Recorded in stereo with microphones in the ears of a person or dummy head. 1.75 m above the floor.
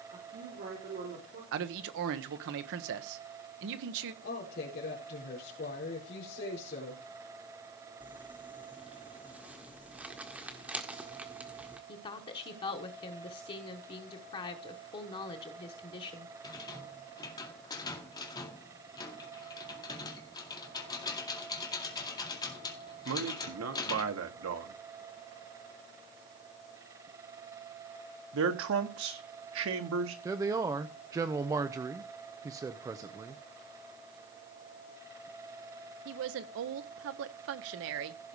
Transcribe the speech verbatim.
Out of each orange will come a princess, and you can choose. I'll take it up to her, Squire, if you say so. He thought that she felt with him the sting of being deprived of full knowledge of his condition. Money could not buy that dog. Their trunks, chambers. There they are, General Marjorie, he said presently. He was an old public functionary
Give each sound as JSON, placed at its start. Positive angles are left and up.
{"t": 0.1, "sound": "a woman speaking", "side_deg": -65, "distance_m": 4.0}
{"t": 1.5, "sound": "a man speaking", "side_deg": -65, "distance_m": 1.0}
{"t": 4.2, "sound": "a woman speaking", "side_deg": 50, "distance_m": 4.0}
{"t": 8.0, "sound": "crumpling", "side_deg": -15, "distance_m": 1.8}
{"t": 11.9, "sound": "a woman speaking", "side_deg": 25, "distance_m": 1.1}
{"t": 16.4, "sound": "a rattle", "side_deg": 25, "distance_m": 2.0}
{"t": 23.1, "sound": "a man speaking", "side_deg": -75, "distance_m": 1.7}
{"t": 28.3, "sound": "a man speaking", "side_deg": -65, "distance_m": 1.4}
{"t": 30.2, "sound": "a man speaking", "side_deg": -20, "distance_m": 0.8}
{"t": 36.0, "sound": "a woman speaking", "side_deg": -65, "distance_m": 0.9}